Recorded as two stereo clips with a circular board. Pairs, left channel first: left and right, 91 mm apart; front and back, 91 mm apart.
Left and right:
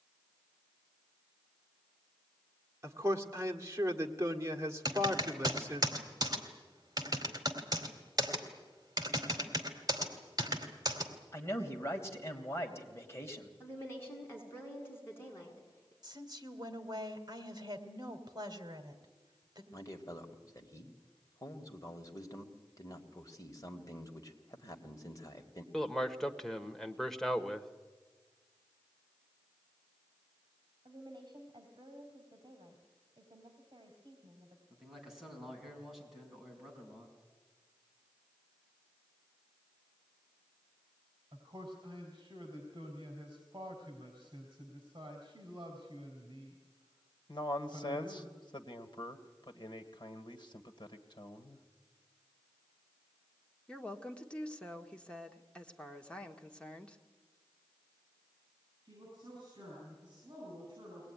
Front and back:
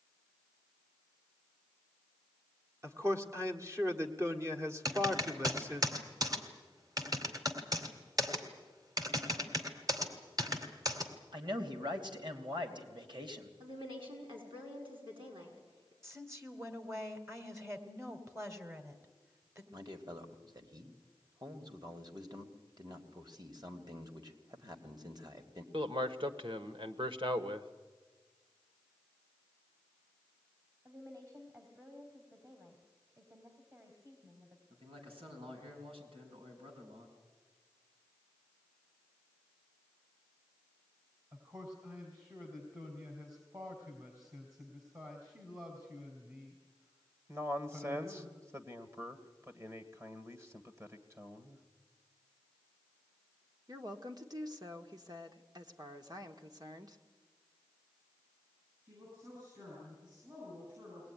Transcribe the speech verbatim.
Of course, I am sure that Donya has far too much sense. I know he writes to M. White in vacation. Illumination as brilliant as the daylight. Since you went away, I have had no pleasure in it. The My dear fellow, said he, Holmes, with all his wisdom, did not foresee some things which have happened since I have been. Philip marched up to him and burst out with, Illumination as brilliant as the daylight is the necessary seasoning of a... Nothing like a son-in-law here in Washington, or a brother-in-law. Of course, I am sure that Donya has far too much sense, and besides, she loves you and me. Nonsense, said the Emperor, but in a kindly, sympathetic tone. You're welcome to do so, he said, as far as I am concerned. He looked so stern, his slow little turtle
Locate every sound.
2.8 s a man speaking: 135° right, 1.7 m
4.8 s typing on a keyboard: 135° right, 2.5 m
11.3 s a man speaking: 150° left, 3 m
13.6 s a woman speaking: 155° left, 6.5 m
16.0 s a woman speaking: 125° right, 2.5 m
19.7 s a man speaking: 140° left, 2 m
25.7 s a man speaking: 175° left, 1.5 m
30.9 s a woman speaking: 125° right, 3 m
34.7 s a man speaking: 175° right, 5.5 m
41.3 s a man speaking: 130° right, 3.5 m
47.3 s a man speaking: 120° left, 2 m
53.7 s a woman speaking: 165° left, 1.6 m
58.9 s a woman speaking: 135° right, 9.5 m